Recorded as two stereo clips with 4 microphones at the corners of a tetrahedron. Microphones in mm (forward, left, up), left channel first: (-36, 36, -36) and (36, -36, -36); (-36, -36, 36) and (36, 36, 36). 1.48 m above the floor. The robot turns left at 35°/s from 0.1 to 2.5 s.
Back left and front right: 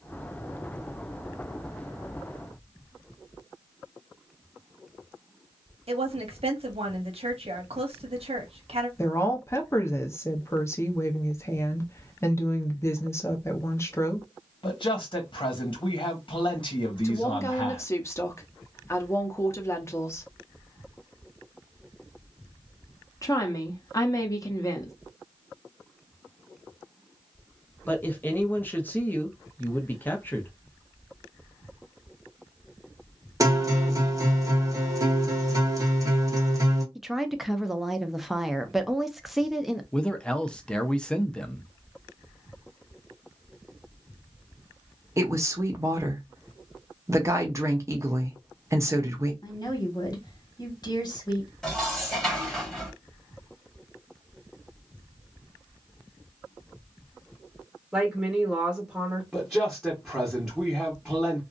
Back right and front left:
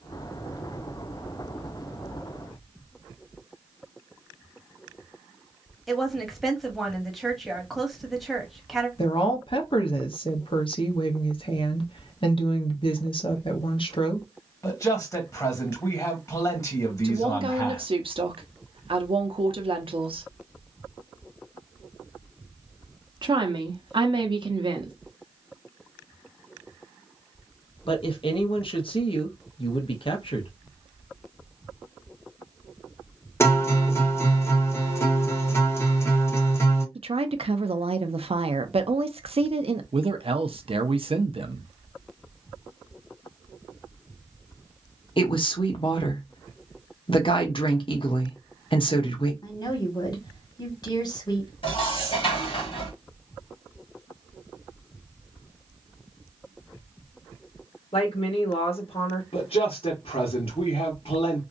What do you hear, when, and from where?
5.9 s a woman speaking: 45° right, 1.0 m
9.0 s a woman speaking: 160° right, 0.8 m
14.6 s a man speaking: 170° left, 1.5 m
17.0 s a woman speaking: 70° left, 0.8 m
23.2 s a woman speaking: 80° left, 0.8 m
27.9 s a woman speaking: 155° right, 0.8 m
33.4 s a guitar: 85° right, 0.9 m
37.0 s a woman speaking: 45° left, 0.6 m
39.9 s a man speaking: 55° left, 0.6 m
45.2 s a woman speaking: 105° right, 0.9 m
49.4 s a woman speaking: straight behind, 1.4 m
51.6 s dishes clattering: 140° right, 1.4 m
57.9 s a woman speaking: 125° right, 1.3 m
59.3 s a man speaking: 130° right, 1.2 m